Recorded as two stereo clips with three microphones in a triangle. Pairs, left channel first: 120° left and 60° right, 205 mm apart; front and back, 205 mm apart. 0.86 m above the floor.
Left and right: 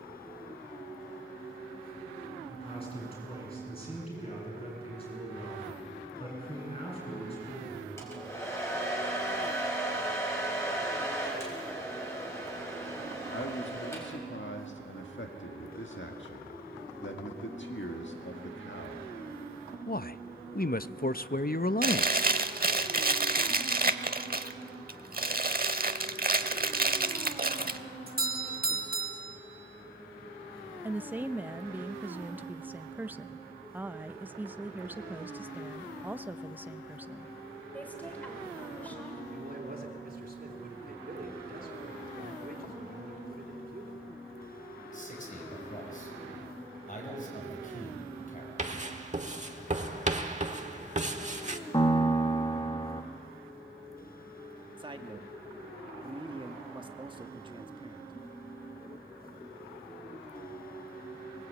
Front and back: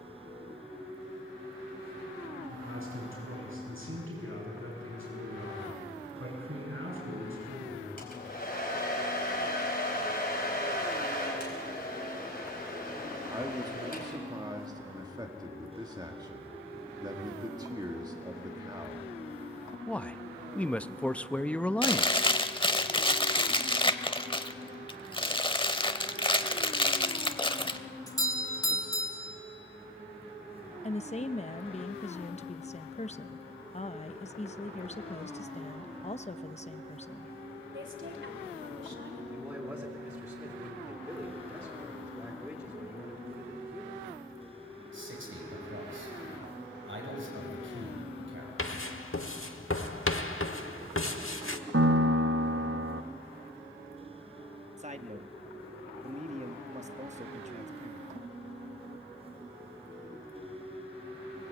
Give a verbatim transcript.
Asked him twice and seemed to gather that things were well, but Queen afterwards I was more surprised and affected with this action than with the tears of the cow. Why, we must forswear your alliance. And the same man being presumed to be the same person, I is easily here supposed to stand also for the same person. They stayed at the shine. Why was it that Mister Smith wouldn't get Billy to desperate with black wages when he only put it in the cube? Sixty of the cross. Idols of the King, Carol. Side note. The medium must also be transparent.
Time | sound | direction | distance
2.5 | a man speaking | straight behind | 8.5 m
8.0 | a hair dryer | 45° left | 5 m
13.3 | a man speaking | 110° left | 1.5 m
19.9 | a man speaking | 85° left | 0.5 m
21.8 | chewing | 55° right | 0.8 m
28.1 | a doorbell | 70° right | 1.9 m
30.8 | a woman speaking | 15° left | 0.7 m
37.7 | a woman speaking | 155° right | 3 m
39.3 | a man speaking | 100° right | 2.5 m
44.9 | a man speaking | 170° left | 6 m
48.6 | writing | 5° right | 1.3 m
51.7 | a piano | 175° right | 0.8 m
54.8 | a man speaking | 125° right | 1.1 m